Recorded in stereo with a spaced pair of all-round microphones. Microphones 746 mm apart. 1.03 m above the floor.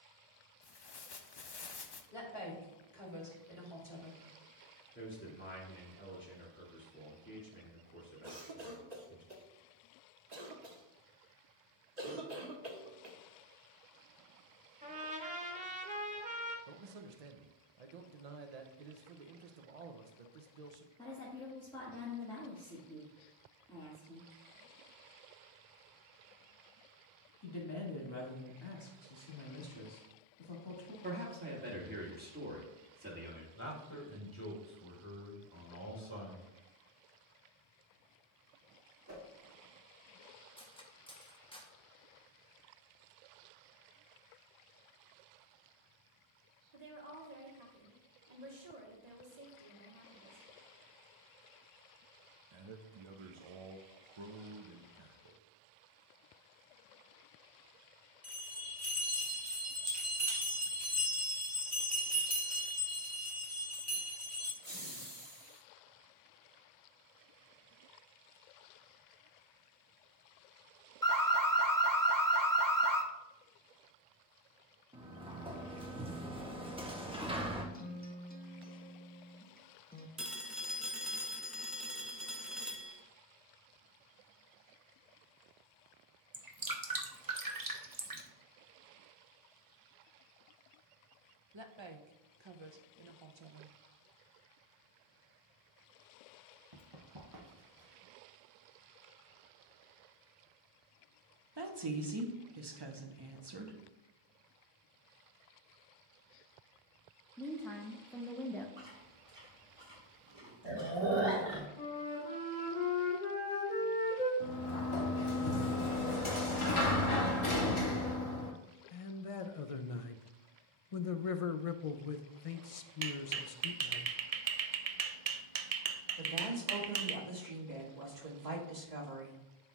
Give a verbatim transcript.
Let bake, covered in a hot oven. Those that mind an intelligent or purposeful engagement in the course of action. Don't misunderstand me. I don't deny that it is for the interest of all of us that this bill should... How does that beautiful spot down in the valley suit you? I asked him. He demanded rather than asked to see my mistress. Perhaps I had better hear your story, said the other. Laughter and jokes were heard on all sides. But they were all very happy, and were sure that there was safety in their hands. And that the others all crowed and cackled. Let bake, covered in a hot oven. That's easy, his cousin answered. Meantime, from the window. And that other night, when the river rippled with faint spears of streetlight. The man's opening up the stream bed was to invite discovery.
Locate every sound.
0.6 s tearing paper: 40° left (ahead or behind), 0.5 m
2.1 s a woman speaking: 40° left (ahead or behind), 2.5 m
5.0 s a man speaking: 15° left (ahead or behind), 2.5 m
8.2 s a cough: 60° right (ahead or behind), 1.4 m
14.8 s a trumpet: 10° right (ahead or behind), 0.8 m
16.7 s a man speaking: 55° right (ahead or behind), 0.7 m
21.0 s a woman speaking: 5° left (ahead or behind), 1.7 m
27.4 s a woman speaking: 30° left (ahead or behind), 1.8 m
31.0 s a man speaking: 10° right (ahead or behind), 1.7 m
33.5 s a man speaking: 25° left (ahead or behind), 3 m
39.1 s a whoosh: 25° right (ahead or behind), 1.4 m
40.6 s cutlery clinking: 5° left (ahead or behind), 0.8 m
46.7 s a woman speaking: 60° right (ahead or behind), 1.4 m
52.5 s a man speaking: 45° right (ahead or behind), 0.6 m
58.2 s a bell: 20° right (ahead or behind), 2.0 m
64.6 s laughter: 25° right (ahead or behind), 2.5 m
71.0 s an alarm: 25° left (ahead or behind), 0.7 m
74.9 s a sliding door: 5° right (ahead or behind), 0.8 m
77.7 s a guitar: 15° left (ahead or behind), 0.6 m
80.2 s a phone ringing: centre (ahead or behind), 0.6 m
86.3 s dripping: 30° right (ahead or behind), 0.8 m
91.5 s a woman speaking: 40° right (ahead or behind), 0.7 m
96.7 s running footsteps: 40° right (ahead or behind), 1.4 m; by 98.0 s 15° right (ahead or behind), 2.5 m
101.6 s a woman speaking: 35° right (ahead or behind), 0.9 m
107.4 s a woman speaking: 5° left (ahead or behind), 0.5 m
108.8 s chewing: 35° right (ahead or behind), 1.8 m
111.8 s a flute: 65° left (ahead or behind), 1.9 m
114.4 s a sliding door: 40° left (ahead or behind), 1.0 m
118.9 s a man speaking: 50° left (ahead or behind), 0.6 m
123.0 s a clap: 55° right (ahead or behind), 0.6 m
126.2 s a woman speaking: 50° right (ahead or behind), 1.7 m